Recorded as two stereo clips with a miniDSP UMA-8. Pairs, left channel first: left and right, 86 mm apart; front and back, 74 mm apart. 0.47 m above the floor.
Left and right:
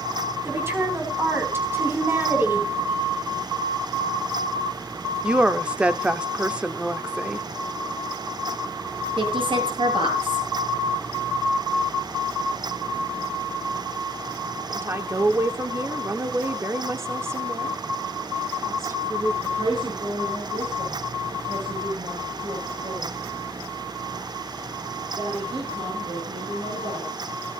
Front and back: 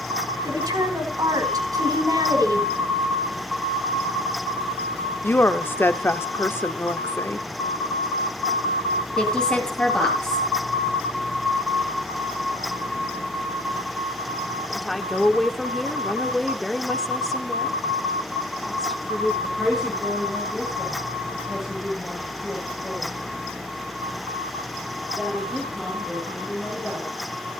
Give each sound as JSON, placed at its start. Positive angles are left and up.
{"t": 0.5, "sound": "a woman speaking", "azimuth_deg": -150, "distance_m": 4.0}
{"t": 5.2, "sound": "a woman speaking", "azimuth_deg": -20, "distance_m": 0.8}
{"t": 9.2, "sound": "a woman speaking", "azimuth_deg": -80, "distance_m": 8.0}
{"t": 14.7, "sound": "a woman speaking", "azimuth_deg": -85, "distance_m": 0.9}
{"t": 19.4, "sound": "a woman speaking", "azimuth_deg": -90, "distance_m": 8.5}
{"t": 25.1, "sound": "a woman speaking", "azimuth_deg": -95, "distance_m": 7.5}